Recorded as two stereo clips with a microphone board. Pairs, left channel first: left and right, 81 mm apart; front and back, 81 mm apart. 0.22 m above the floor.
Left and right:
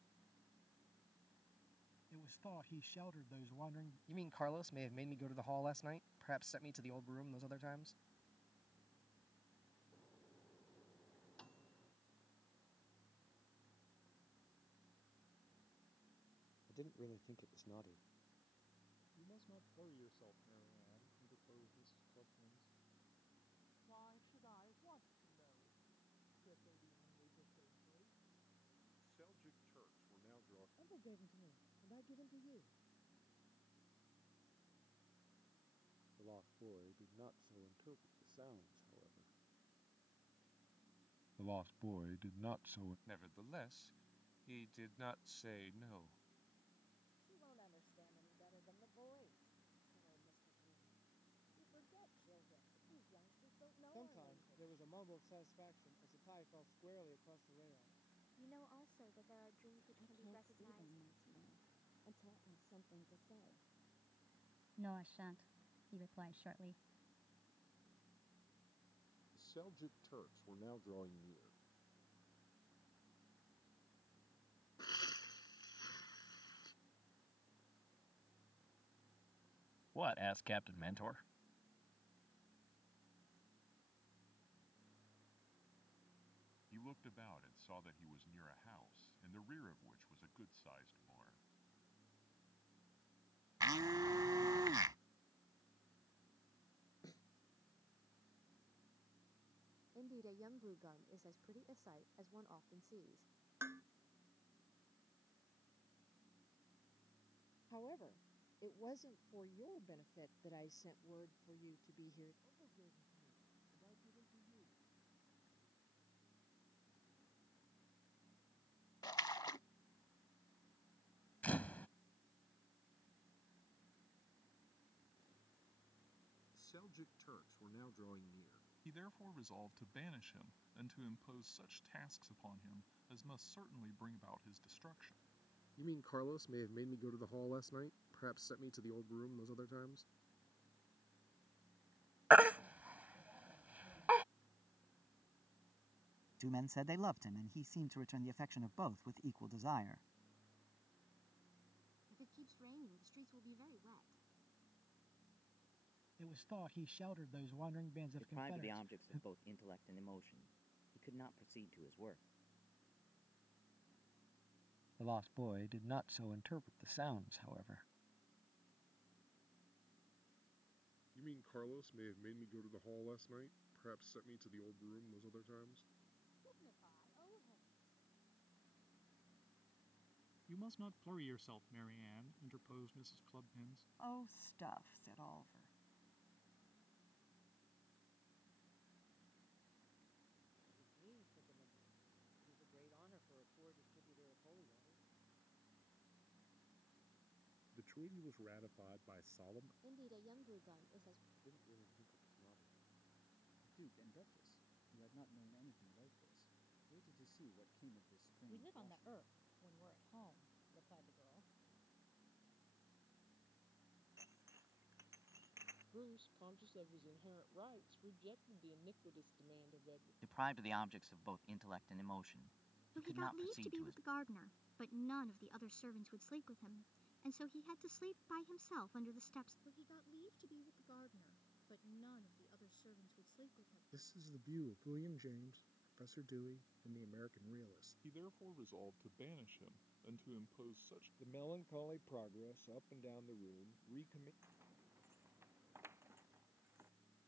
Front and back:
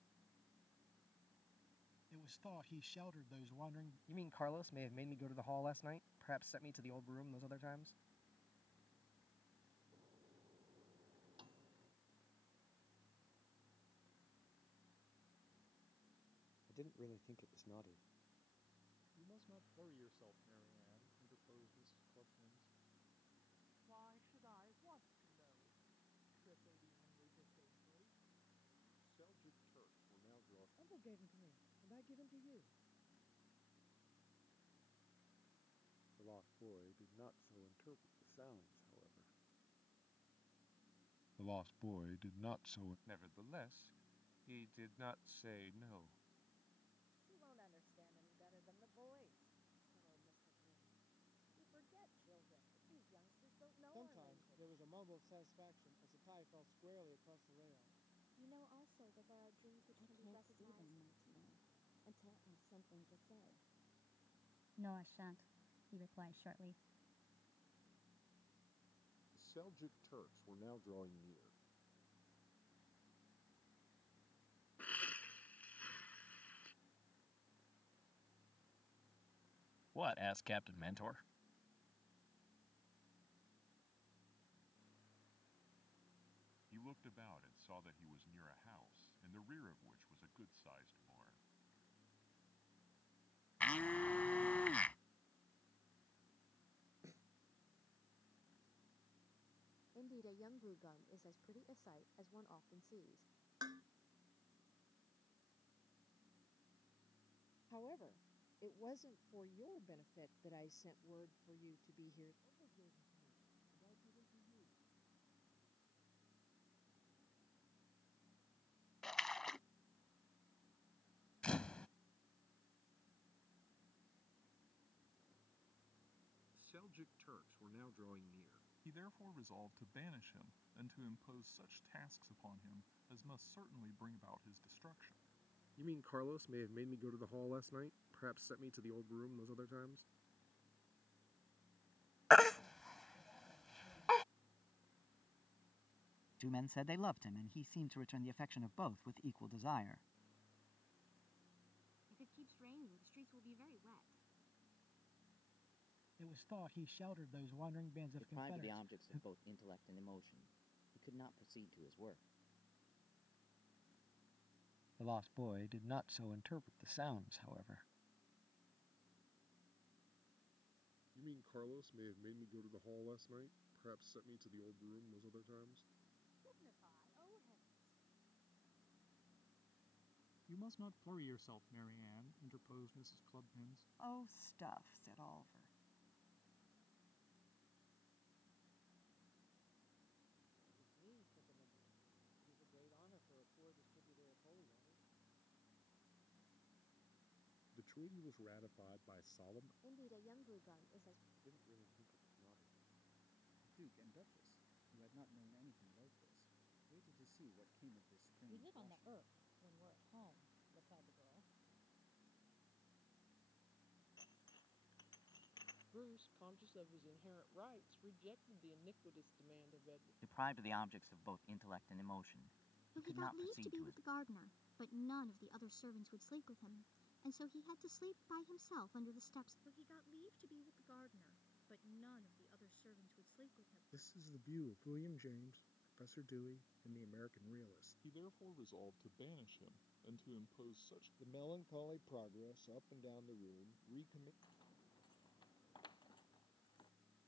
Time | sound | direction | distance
2.1 | a man speaking | 90° left | ?
4.1 | a man speaking | 15° left | ?
9.9 | a microwave | 170° left | ?
16.7 | a man speaking | 50° left | ?
19.2 | a man speaking | 100° left | ?
23.9 | a woman speaking | 120° left | ?
29.0 | a man speaking | 5° left | ?
30.8 | a man speaking | 65° left | ?
36.2 | a man speaking | 65° right | ?
41.4 | a man speaking | 70° right | ?
43.1 | a man speaking | straight behind | ?
47.2 | a woman speaking | 110° left | ?
53.9 | a man speaking | 140° left | ?
58.4 | a woman speaking | 165° left | ?
60.0 | a woman speaking | 45° left | ?
64.8 | a woman speaking | 150° right | ?
69.3 | a man speaking | 50° left | ?
74.8 | laughter | 70° left | ?
80.0 | a man speaking | 70° left | ?
86.7 | a man speaking | 140° left | ?
93.6 | a blender | 70° right | ?
97.0 | a snare drum | 130° left | ?
100.0 | a woman speaking | 45° right | ?
103.6 | dishes clattering | 145° right | ?
107.7 | a woman speaking | 45° left | ?
112.4 | a man speaking | 5° right | ?
119.0 | a splash | 80° left | ?
121.4 | a camera shutter | 55° left | ?
126.5 | a man speaking | 115° left | ?
128.8 | a man speaking | 165° right | ?
135.8 | a man speaking | 120° left | ?
142.3 | a baby crying | 80° right | ?
146.4 | a man speaking | 65° right | ?
152.1 | a woman speaking | 120° right | ?
156.2 | a man speaking | 145° right | ?
158.2 | a man speaking | 30° left | ?
165.0 | a man speaking | 130° right | ?
171.2 | a man speaking | 165° left | ?
176.4 | a woman speaking | 120° left | ?
180.5 | a man speaking | straight ahead | ?
184.0 | a woman speaking | 40° left | ?
190.8 | a man speaking | 15° right | ?
197.7 | a man speaking | 35° right | ?
199.8 | a woman speaking | 60° right | ?
201.4 | a man speaking | 115° left | ?
203.6 | a man speaking | 130° left | ?
208.5 | a woman speaking | 160° left | ?
214.2 | dishes clattering | 35° right | ?
215.9 | a woman speaking | 105° right | ?
220.2 | a man speaking | 15° right | ?
222.9 | a woman speaking | 15° left | ?
229.7 | a woman speaking | 75° left | ?
233.9 | a man speaking | 50° right | ?
238.0 | a man speaking | 25° right | ?
241.2 | a man speaking | 25° left | ?
244.4 | keys jangling | 30° right | ?